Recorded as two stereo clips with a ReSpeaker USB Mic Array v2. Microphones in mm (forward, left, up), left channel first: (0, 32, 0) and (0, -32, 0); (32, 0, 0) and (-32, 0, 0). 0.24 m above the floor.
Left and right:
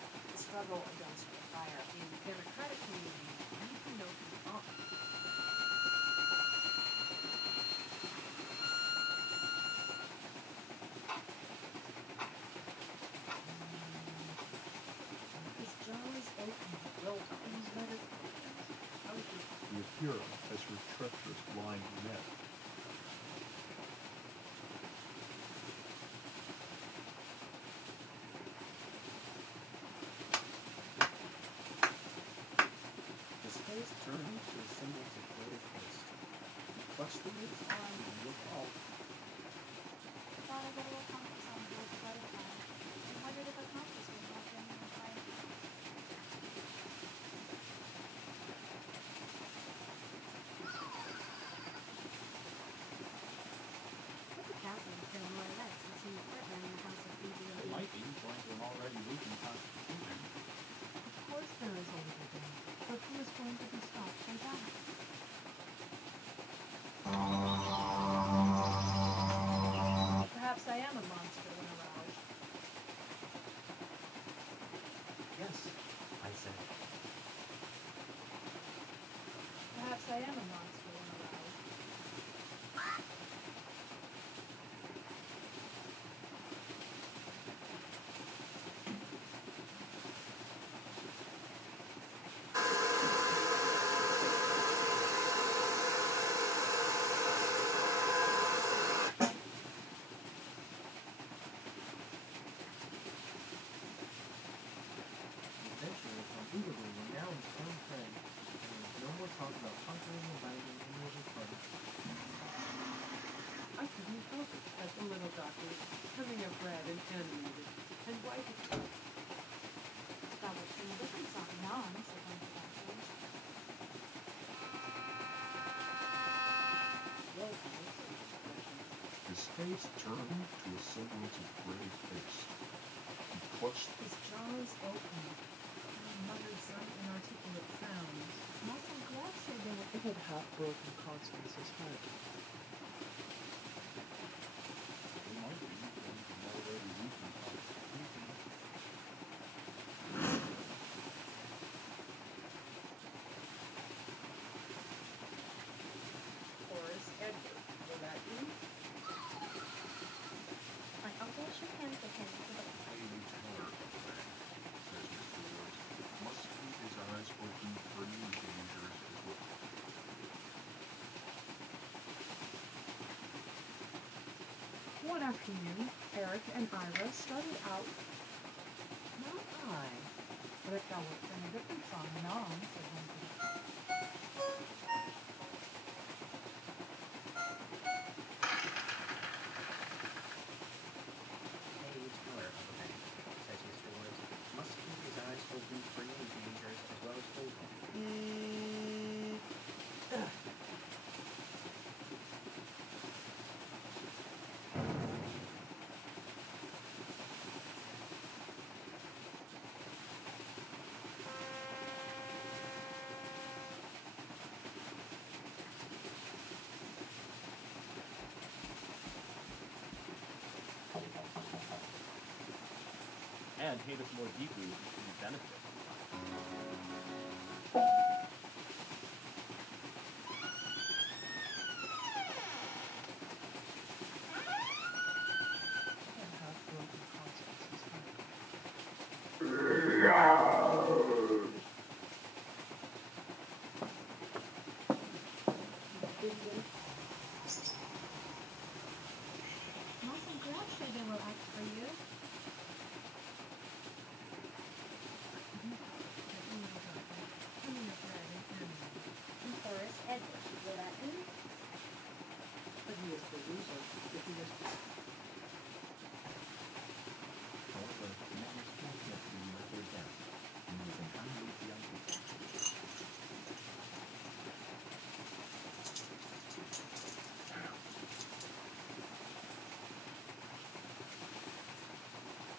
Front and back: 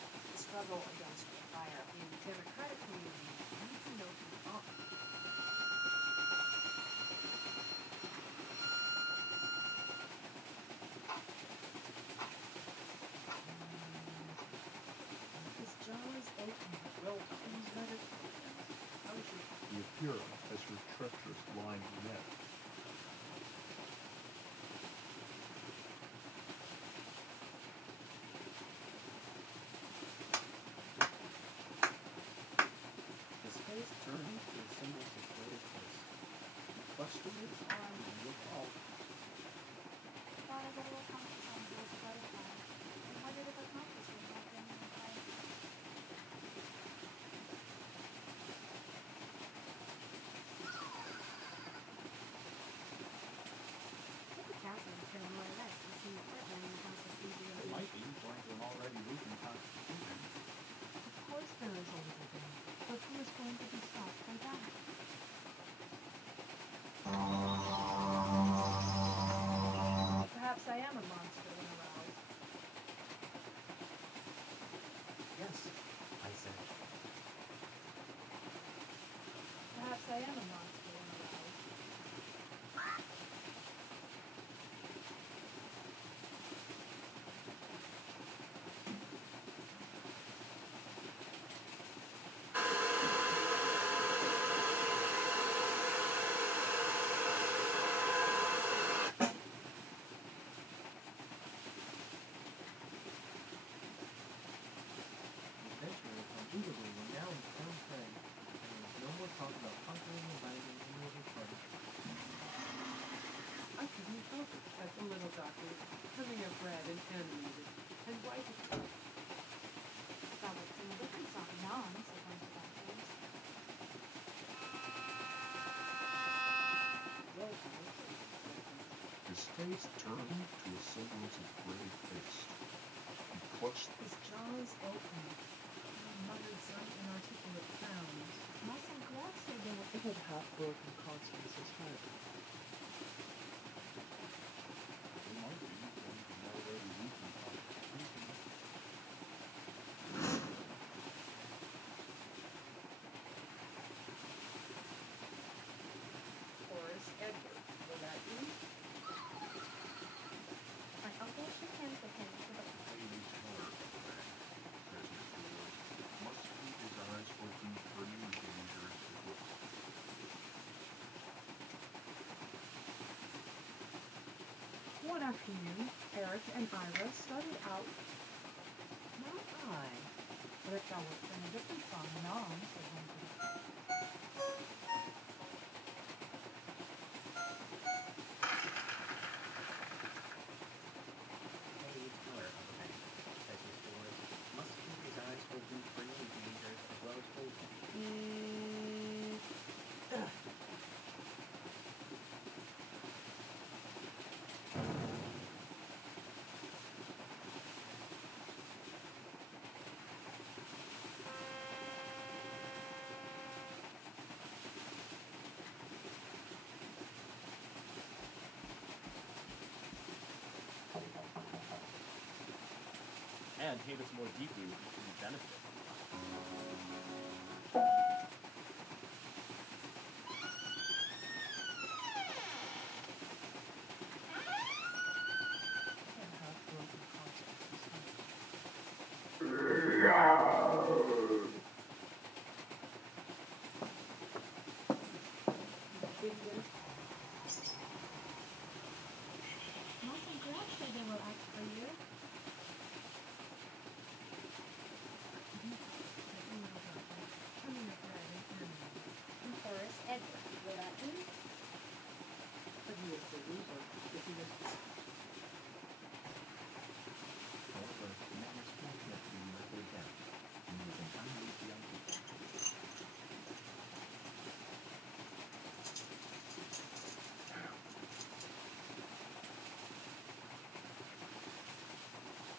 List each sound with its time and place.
0.3 s a woman speaking: 110° right, 1.5 m
1.9 s a man speaking: 175° right, 1.2 m
4.7 s a violin: 155° right, 1.1 m
11.1 s ticking: 20° left, 0.9 m
13.4 s a phone buzzing: 100° right, 0.9 m
15.6 s a woman speaking: 80° right, 1.7 m
17.0 s a man speaking: 165° right, 1.5 m
19.7 s a man speaking: 45° right, 1.2 m
30.3 s a clap: 155° right, 1.3 m
33.4 s a man speaking: 155° left, 1.4 m
37.7 s hammering: 65° right, 0.8 m
40.4 s a woman speaking: 175° right, 1.7 m
50.6 s laughter: 40° right, 1.4 m
54.4 s a woman speaking: 175° right, 1.7 m
57.6 s a man speaking: 35° left, 1.1 m
61.0 s a woman speaking: 95° right, 1.9 m
67.0 s a bird: 170° right, 1.7 m
70.3 s a woman speaking: straight behind, 1.3 m
75.4 s a man speaking: 45° left, 1.5 m
79.8 s a woman speaking: 5° left, 1.5 m
82.8 s an alarm: 170° right, 1.9 m
88.9 s a sliding door: 150° right, 0.8 m
92.5 s a hair dryer: 115° right, 0.7 m
99.2 s a snare drum: 120° right, 1.0 m
105.6 s a man speaking: 160° left, 1.3 m
112.0 s a toilet flushing: 120° right, 1.4 m
113.8 s a woman speaking: 135° right, 1.2 m
118.6 s a door slam: 20° right, 0.9 m
120.4 s a woman speaking: 55° left, 1.4 m
124.5 s a violin: 90° right, 1.3 m
127.3 s a man speaking: 10° left, 1.0 m
129.3 s a man speaking: 135° right, 1.1 m
134.0 s a woman speaking: 95° right, 1.5 m
138.6 s a woman speaking: 95° right, 1.8 m
139.9 s a woman speaking: 10° right, 1.0 m
145.2 s a man speaking: 40° right, 1.0 m
150.0 s a whoosh: 35° left, 0.6 m
156.7 s a woman speaking: 65° left, 1.4 m
159.0 s laughter: 125° right, 1.7 m
161.0 s a woman speaking: 170° right, 1.2 m
162.7 s a man speaking: 165° right, 1.2 m
168.3 s a finger snap: 100° left, 1.0 m
175.0 s a woman speaking: 20° left, 0.9 m
176.9 s a finger snap: 125° left, 1.1 m
179.2 s a woman speaking: straight behind, 1.6 m
180.9 s a woman speaking: 25° left, 1.7 m
183.4 s a ringtone: 20° right, 1.1 m
188.4 s a rattle: 15° right, 1.7 m
191.7 s a man speaking: straight behind, 1.5 m
197.9 s a phone buzzing: 20° right, 0.9 m
200.1 s a gasp: 130° right, 1.1 m
204.7 s an explosion: 60° right, 1.3 m
211.2 s a trumpet: 65° left, 1.5 m
218.2 s knocking: 145° right, 1.0 m
220.9 s knocking: 170° right, 1.5 m
223.6 s a man speaking: 120° right, 1.1 m
226.1 s a piano: 175° right, 0.6 m
227.7 s a piano: 75° left, 0.5 m
229.9 s a squeak: 65° left, 0.8 m
236.1 s a woman speaking: 30° right, 1.7 m
239.4 s a scream: 20° right, 1.6 m
243.8 s footsteps: 5° left, 1.1 m; by 246.6 s 90° right, 0.8 m
246.7 s a bird: 60° right, 1.0 m
250.0 s a woman speaking: 5° right, 2 m
255.3 s a woman speaking: 175° right, 1.9 m
259.6 s a woman speaking: 100° right, 1.3 m
262.9 s a woman speaking: 5° left, 1.2 m
264.6 s cutlery clinking: 30° right, 1.0 m
267.7 s a man speaking: 85° left, 0.9 m
272.1 s cutlery clinking: 5° right, 1.5 m
277.5 s whispering: 50° left, 0.9 m